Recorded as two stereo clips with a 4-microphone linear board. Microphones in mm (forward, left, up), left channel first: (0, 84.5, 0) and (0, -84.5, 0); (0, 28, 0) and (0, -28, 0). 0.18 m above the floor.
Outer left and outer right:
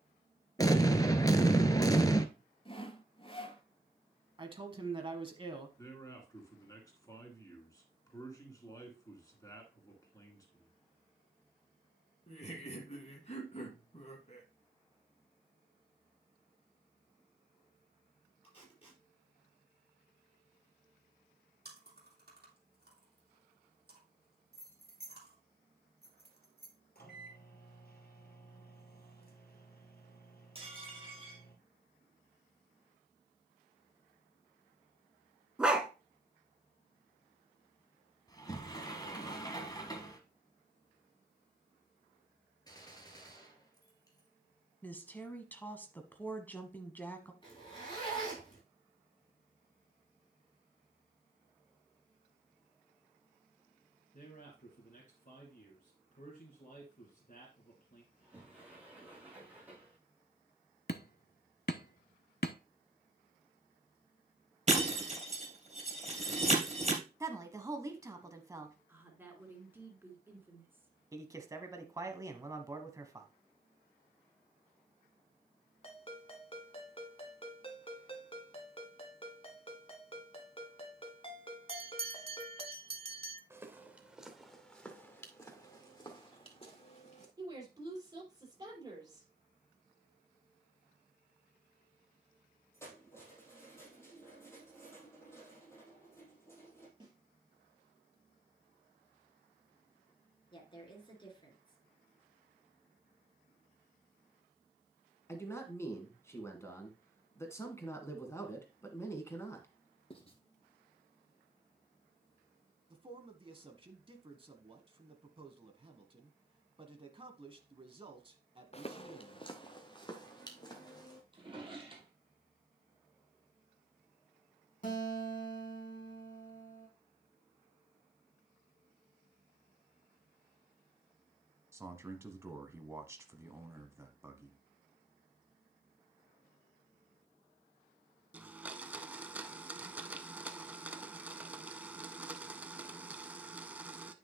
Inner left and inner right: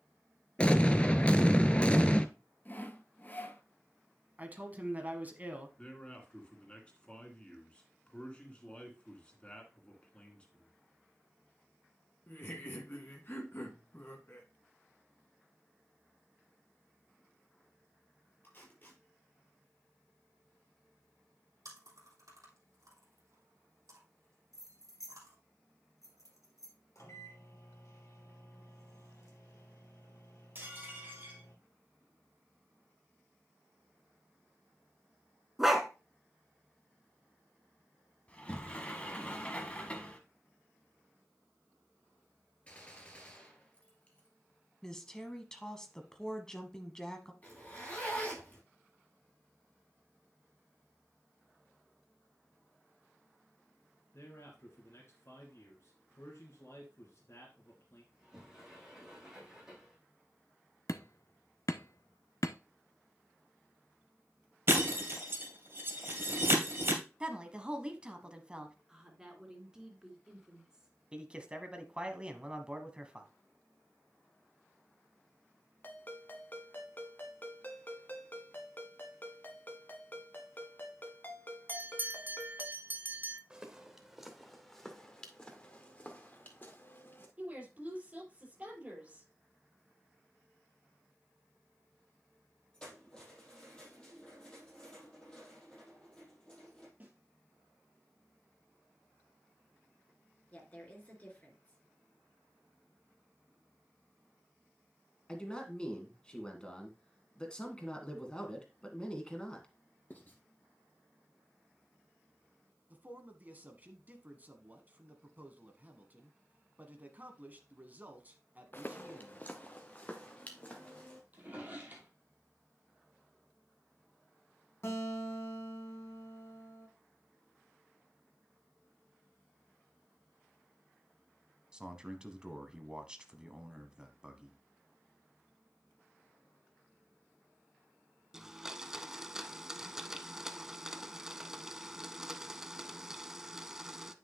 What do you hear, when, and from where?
0.6 s an explosion: 20° left (ahead or behind), 0.6 m
2.6 s sawing: 35° left (ahead or behind), 0.7 m
4.4 s a man speaking: 30° right (ahead or behind), 1.3 m
5.8 s a man speaking: 20° left (ahead or behind), 2.5 m
12.3 s laughter: 40° left (ahead or behind), 1.8 m
18.4 s tape being pulled: 35° left (ahead or behind), 4.5 m
21.6 s chewing: 70° right (ahead or behind), 3 m
24.5 s keys jangling: 65° left (ahead or behind), 2.5 m
26.9 s a microwave: 65° left (ahead or behind), 2.5 m
30.6 s dishes clattering: 35° right (ahead or behind), 2.5 m
35.6 s a dog barking: 5° right (ahead or behind), 1.0 m
38.3 s a sliding door: 25° left (ahead or behind), 1.3 m
42.7 s a gunshot: 25° left (ahead or behind), 1.8 m
44.8 s a woman speaking: 10° left (ahead or behind), 1.0 m
47.4 s a zipper: 30° left (ahead or behind), 7 m
54.1 s a man speaking: 55° left (ahead or behind), 2 m
58.1 s a sliding door: 10° right (ahead or behind), 4.5 m
60.9 s hammering: 70° left (ahead or behind), 0.6 m
64.7 s breaking glass: 45° right (ahead or behind), 2.5 m
67.2 s a woman speaking: 20° right (ahead or behind), 1.1 m
68.9 s a woman speaking: 15° right (ahead or behind), 2 m
71.1 s a man speaking: 20° right (ahead or behind), 1.0 m
75.8 s a ringtone: 35° left (ahead or behind), 1.0 m
81.7 s a bell: 35° right (ahead or behind), 0.6 m
83.5 s footsteps: 15° right (ahead or behind), 1.9 m; by 87.3 s 40° left (ahead or behind), 2.5 m
87.4 s a woman speaking: 25° right (ahead or behind), 5.5 m
92.7 s keys jangling: 15° left (ahead or behind), 4.5 m
97.0 s a snare drum: 25° right (ahead or behind), 4 m
100.5 s a woman speaking: 30° left (ahead or behind), 3 m
105.3 s a man speaking: 15° left (ahead or behind), 1.7 m
110.1 s writing: 35° left (ahead or behind), 1.8 m
112.9 s a man speaking: 30° right (ahead or behind), 1.2 m
118.7 s footsteps: 40° left (ahead or behind), 0.8 m; by 121.2 s 25° left (ahead or behind), 3 m
121.3 s a drawer: 30° right (ahead or behind), 2.5 m
124.8 s a guitar: 50° left (ahead or behind), 4 m
131.7 s a man speaking: 15° right (ahead or behind), 1.0 m
138.3 s a blender: 10° right (ahead or behind), 0.5 m